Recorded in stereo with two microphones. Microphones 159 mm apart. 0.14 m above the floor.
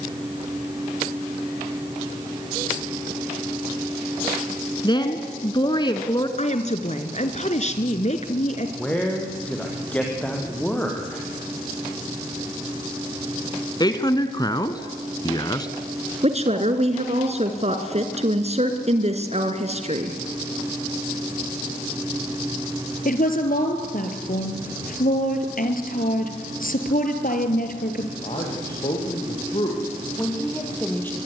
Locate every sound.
4.8 s a woman speaking: 30° left (ahead or behind), 1.3 m
6.4 s a woman speaking: 50° left (ahead or behind), 1.6 m
8.8 s a man speaking: 10° left (ahead or behind), 5.5 m
13.8 s a man speaking: 25° left (ahead or behind), 1.5 m
16.2 s a woman speaking: 45° right (ahead or behind), 1.9 m
23.1 s a woman speaking: 65° left (ahead or behind), 3 m
28.2 s a man speaking: 40° left (ahead or behind), 5.5 m
30.1 s a woman speaking: 10° left (ahead or behind), 5 m